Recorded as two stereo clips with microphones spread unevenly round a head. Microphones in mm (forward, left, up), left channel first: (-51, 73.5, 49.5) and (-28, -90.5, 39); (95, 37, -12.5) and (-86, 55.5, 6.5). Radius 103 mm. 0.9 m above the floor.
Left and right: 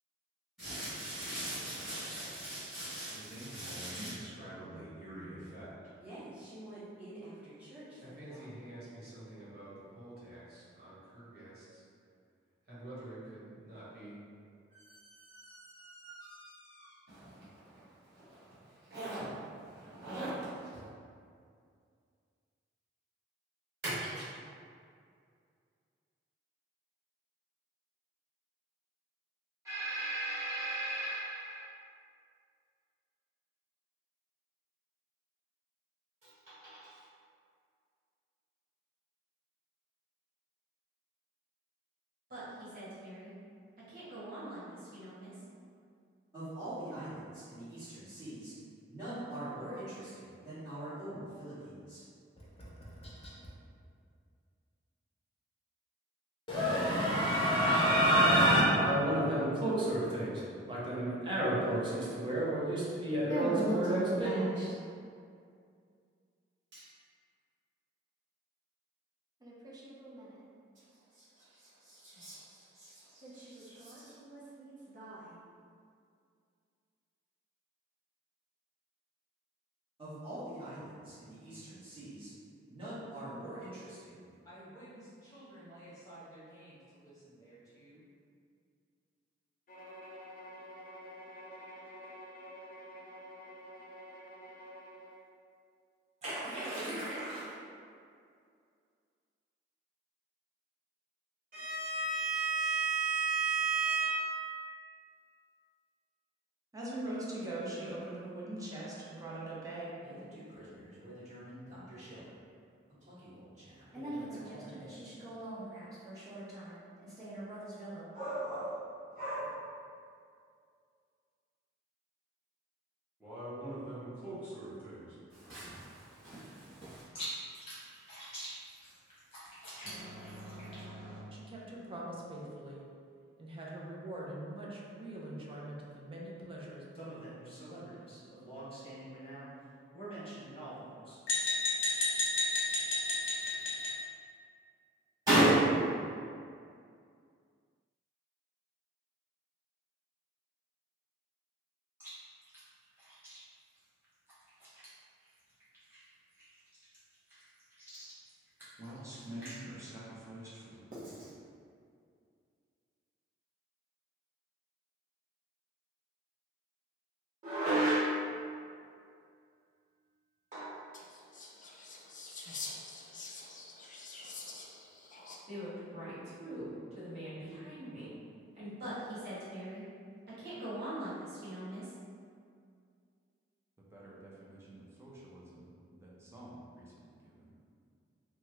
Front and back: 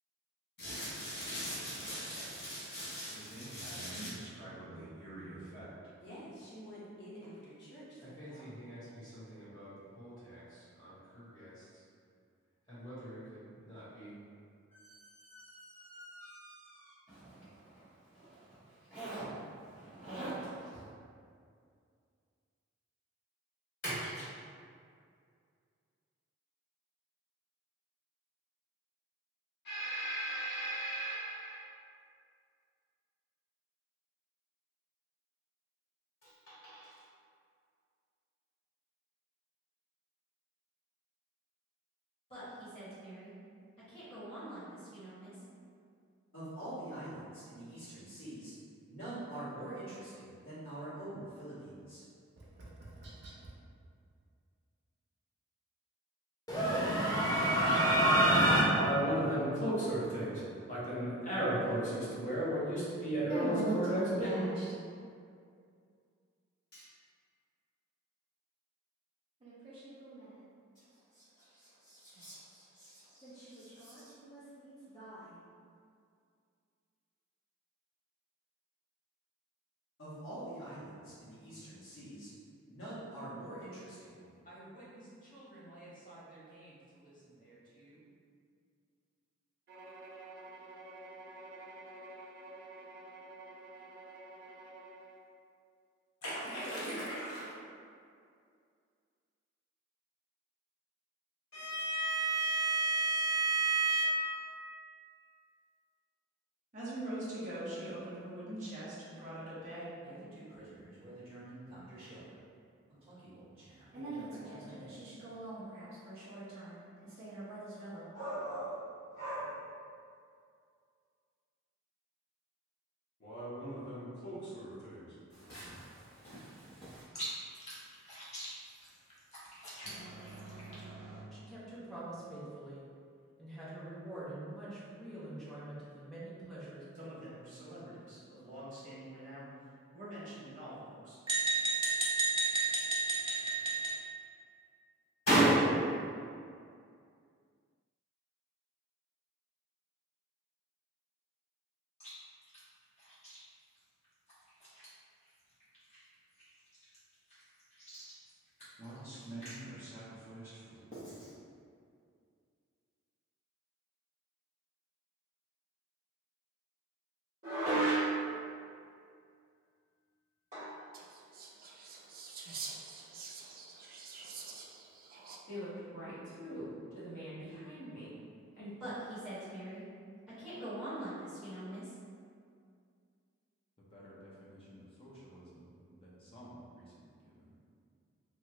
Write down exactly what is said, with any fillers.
Can you describe a really eerie effect? Yes, she went in after church I for fancy he asked me something about the poll tax on Kurgast and whether it could not be. But, he said to Mary, I can't go on like this, you know, miss. Of all the islands in the eastern seas, none are more interesting than our own Philippines. Uh, one of them cloak sort of things, like them Arab blokes used to wear what used to be They're a everyone's little Gore-Tex bib. abashed. An appreciable man. Since she was gone, he must needs die. Of all the islands in the eastern seas, none are more interesting. I witnessed children lay aside their games to listen there to you. As we rose to go, she opened her wooden chest and brought out a bag. The other two prisoners were the German Doctor Schiller, a plucky old chap. And then he had suggested that she should go alone, perhaps, for a short time, and stay at her brother's villa. Why, one of them cloak sort of things. She kept her promise faithfully, and had her reward in much real enjoyment of the many pleasures. Some of them were celebrities of long-standing renown, who were mentioned in all the books. Whilst many are sacrificed for the They looked right through to the man behind me, and But, he said to Mary, I can't go on like this, you know, miss. a better definition of socialism than some recently given.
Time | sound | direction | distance
0.6 | crumpling | 10° left | 1.4 m
3.1 | a man speaking | 15° right | 1.4 m
6.0 | a woman speaking | straight ahead | 0.8 m
8.0 | a man speaking | 70° right | 1.3 m
14.7 | a squeak | 40° right | 1.3 m
17.1 | a zipper | 100° right | 1.2 m
23.8 | a splash | 45° right | 1.6 m
29.6 | an alarm | 10° right | 1.0 m
36.2 | a dropped coin | 25° right | 1.6 m
42.3 | a woman speaking | 60° right | 1.5 m
46.3 | a man speaking | 10° right | 1.4 m
52.4 | tapping | 150° left | 0.6 m
56.5 | a scream | 45° left | 0.7 m
58.7 | a man speaking | 30° right | 0.7 m
63.3 | a woman speaking | 20° left | 1.8 m
66.7 | cutlery clinking | 55° right | 1.1 m
69.4 | a woman speaking | 130° right | 0.7 m
70.8 | whispering | 50° right | 1.5 m
73.2 | a woman speaking | 65° right | 0.8 m
80.0 | a man speaking | 20° right | 1.1 m
84.5 | a woman speaking | 25° left | 1.1 m
89.7 | a violin | 140° left | 0.5 m
96.2 | a splash | 25° right | 0.7 m
101.5 | a violin | 35° right | 1.7 m
106.7 | a woman speaking | 140° right | 0.8 m
110.0 | a man speaking | 120° right | 1.3 m
113.9 | a woman speaking | 150° right | 0.7 m
118.1 | a shout | 45° right | 2.0 m
123.2 | a man speaking | straight ahead | 1.1 m
125.3 | footsteps | 30° right | 1.8 m
127.2 | chewing | 40° left | 0.9 m
129.8 | a microwave | 130° right | 1.5 m
131.3 | a woman speaking | 85° right | 0.6 m
136.9 | a man speaking | 145° left | 1.2 m
141.3 | tapping | 110° left | 0.7 m
145.3 | a door slam | 10° right | 1.7 m
152.0 | chewing | 15° right | 0.9 m
158.8 | a man speaking | 110° right | 0.8 m
160.9 | writing | 55° right | 0.8 m
167.4 | dishes clattering | 130° right | 1.2 m
170.9 | whispering | 135° left | 0.5 m
175.5 | a woman speaking | 40° right | 1.3 m
178.8 | a woman speaking | 100° right | 1.1 m
183.8 | a man speaking | 20° right | 0.5 m